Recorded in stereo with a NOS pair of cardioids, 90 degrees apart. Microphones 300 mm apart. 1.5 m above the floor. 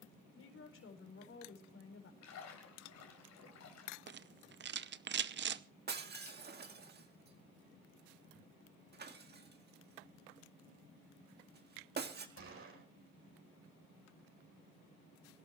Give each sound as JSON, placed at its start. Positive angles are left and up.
{"t": 0.3, "sound": "a woman speaking", "azimuth_deg": 45, "distance_m": 4.5}
{"t": 2.2, "sound": "a splash", "azimuth_deg": 70, "distance_m": 4.0}
{"t": 4.1, "sound": "a rattle", "azimuth_deg": -40, "distance_m": 0.7}
{"t": 5.9, "sound": "breaking glass", "azimuth_deg": -35, "distance_m": 2.0}
{"t": 12.4, "sound": "a gunshot", "azimuth_deg": -50, "distance_m": 4.5}